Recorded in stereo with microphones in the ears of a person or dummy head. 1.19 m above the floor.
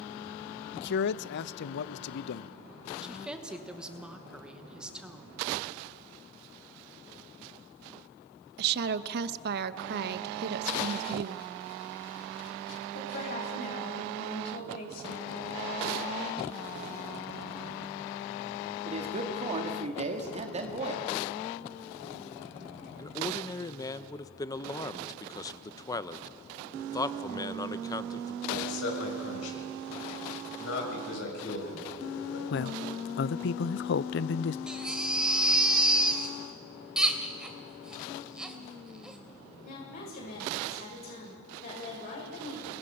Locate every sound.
0.7 s a man speaking: 65° left (ahead or behind), 0.5 m
3.0 s a woman speaking: 5° right (ahead or behind), 1.1 m
8.6 s a woman speaking: 55° right (ahead or behind), 0.8 m
12.9 s a woman speaking: 60° left (ahead or behind), 5.5 m
18.9 s a man speaking: 35° right (ahead or behind), 2 m
23.0 s a man speaking: 25° left (ahead or behind), 0.9 m
28.5 s a man speaking: 75° left (ahead or behind), 5.5 m
32.5 s a man speaking: 55° left (ahead or behind), 0.6 m
34.7 s a baby crying: centre (ahead or behind), 1.7 m
39.6 s a woman speaking: 50° left (ahead or behind), 5.5 m